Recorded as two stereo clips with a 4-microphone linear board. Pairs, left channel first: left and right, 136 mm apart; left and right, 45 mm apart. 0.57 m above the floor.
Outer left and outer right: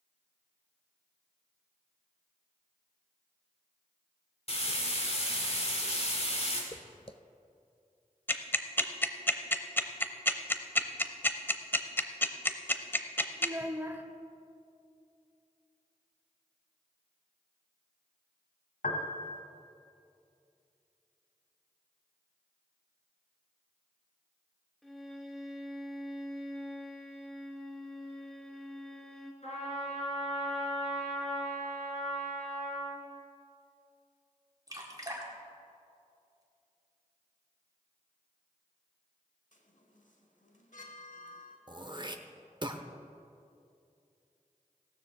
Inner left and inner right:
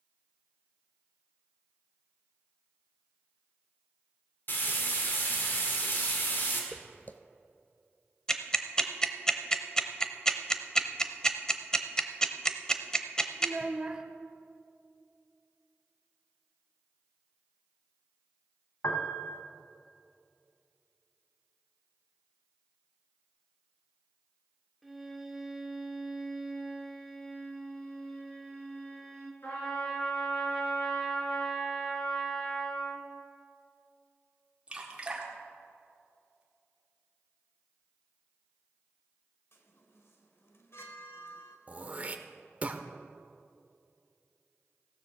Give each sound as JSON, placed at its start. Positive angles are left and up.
{"t": 4.5, "sound": "frying", "side_deg": 45, "distance_m": 2.0}
{"t": 6.7, "sound": "footsteps", "side_deg": 45, "distance_m": 0.6}
{"t": 8.3, "sound": "ticking", "side_deg": 15, "distance_m": 0.7}
{"t": 13.4, "sound": "a child speaking", "side_deg": -15, "distance_m": 1.0}
{"t": 18.8, "sound": "a piano", "side_deg": 70, "distance_m": 1.3}
{"t": 24.8, "sound": "a violin", "side_deg": 0, "distance_m": 1.5}
{"t": 29.4, "sound": "a trumpet", "side_deg": 50, "distance_m": 3.0}
{"t": 34.7, "sound": "dripping", "side_deg": -25, "distance_m": 1.8}
{"t": 39.5, "sound": "a chime", "side_deg": 65, "distance_m": 1.3}
{"t": 41.7, "sound": "throat clearing", "side_deg": -35, "distance_m": 0.7}